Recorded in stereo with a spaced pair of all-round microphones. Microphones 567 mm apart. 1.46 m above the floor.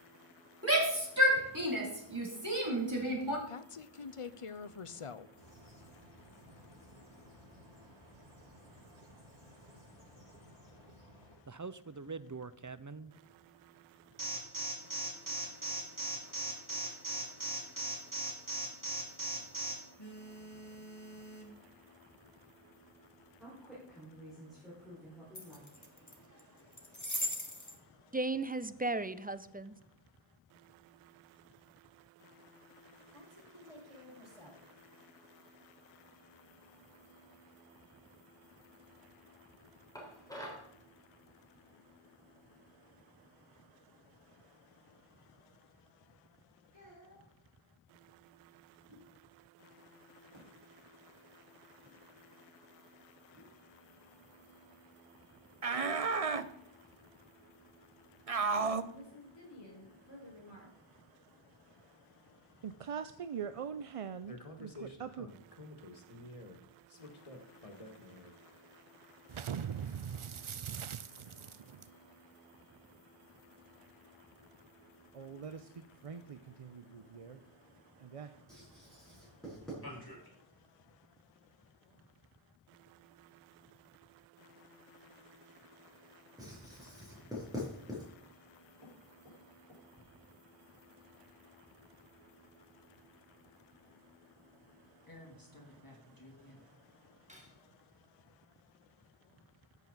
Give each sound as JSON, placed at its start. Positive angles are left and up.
{"t": 0.6, "sound": "a shout", "side_deg": -25, "distance_m": 3.5}
{"t": 3.5, "sound": "a woman speaking", "side_deg": 65, "distance_m": 0.8}
{"t": 5.4, "sound": "a bird", "side_deg": -70, "distance_m": 6.5}
{"t": 11.5, "sound": "a man speaking", "side_deg": -35, "distance_m": 0.6}
{"t": 14.2, "sound": "an alarm", "side_deg": -35, "distance_m": 3.0}
{"t": 20.0, "sound": "a phone buzzing", "side_deg": 45, "distance_m": 1.6}
{"t": 23.4, "sound": "a woman speaking", "side_deg": 0, "distance_m": 5.0}
{"t": 25.4, "sound": "keys jangling", "side_deg": 30, "distance_m": 1.7}
{"t": 28.1, "sound": "a woman speaking", "side_deg": -15, "distance_m": 0.5}
{"t": 33.1, "sound": "a woman speaking", "side_deg": -75, "distance_m": 7.0}
{"t": 40.0, "sound": "dishes clattering", "side_deg": 5, "distance_m": 3.5}
{"t": 46.7, "sound": "a child speaking", "side_deg": 40, "distance_m": 7.0}
{"t": 48.9, "sound": "a pop", "side_deg": -60, "distance_m": 5.5}
{"t": 55.6, "sound": "a shout", "side_deg": -80, "distance_m": 1.0}
{"t": 58.9, "sound": "a woman speaking", "side_deg": 45, "distance_m": 5.5}
{"t": 62.6, "sound": "a woman speaking", "side_deg": -75, "distance_m": 0.6}
{"t": 64.3, "sound": "a man speaking", "side_deg": 85, "distance_m": 1.9}
{"t": 69.3, "sound": "an explosion", "side_deg": -60, "distance_m": 0.5}
{"t": 75.1, "sound": "a man speaking", "side_deg": -75, "distance_m": 0.7}
{"t": 78.5, "sound": "writing", "side_deg": 0, "distance_m": 7.0}
{"t": 79.8, "sound": "a man speaking", "side_deg": 40, "distance_m": 7.0}
{"t": 86.4, "sound": "writing", "side_deg": -5, "distance_m": 5.0}
{"t": 88.5, "sound": "knocking", "side_deg": -80, "distance_m": 4.5}
{"t": 90.0, "sound": "tearing paper", "side_deg": 35, "distance_m": 6.0}
{"t": 95.1, "sound": "a woman speaking", "side_deg": 35, "distance_m": 3.0}
{"t": 97.3, "sound": "cutlery clinking", "side_deg": -10, "distance_m": 2.5}